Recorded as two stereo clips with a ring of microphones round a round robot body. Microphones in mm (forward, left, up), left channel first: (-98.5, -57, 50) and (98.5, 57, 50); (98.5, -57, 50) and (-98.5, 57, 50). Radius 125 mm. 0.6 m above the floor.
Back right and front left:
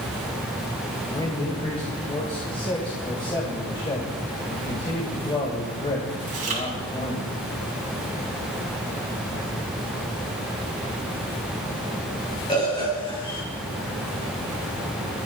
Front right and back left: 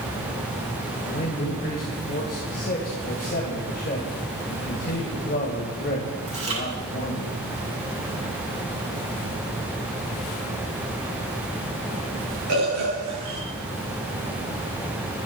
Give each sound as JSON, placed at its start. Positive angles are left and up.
{"t": 1.1, "sound": "a man speaking", "azimuth_deg": -80, "distance_m": 3.5}
{"t": 6.3, "sound": "chewing", "azimuth_deg": 90, "distance_m": 6.5}
{"t": 12.5, "sound": "a bird", "azimuth_deg": 140, "distance_m": 7.0}